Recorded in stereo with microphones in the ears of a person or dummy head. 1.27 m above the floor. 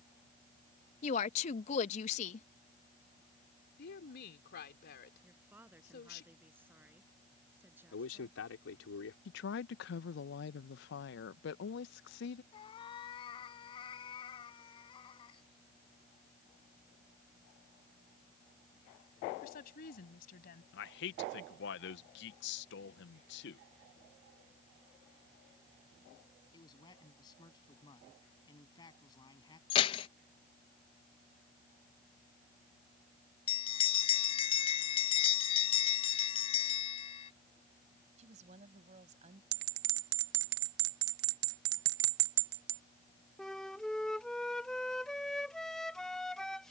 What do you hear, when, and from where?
1.0 s a woman speaking: 40° left (ahead or behind)
3.8 s a woman speaking: 65° left (ahead or behind)
5.2 s a woman speaking: 15° right (ahead or behind)
7.9 s a man speaking: 85° left
9.2 s a woman speaking: 65° left (ahead or behind)
12.5 s a cat meowing: 30° left (ahead or behind)
19.4 s a woman speaking: 55° left (ahead or behind)
20.7 s a man speaking: 60° left (ahead or behind)
26.5 s a man speaking: 25° left (ahead or behind)
29.7 s keys jangling: 30° left (ahead or behind)
33.5 s a bell: 30° left (ahead or behind)
38.2 s a woman speaking: 45° right (ahead or behind)
39.5 s a bell: 55° right (ahead or behind)
43.4 s a flute: centre (ahead or behind)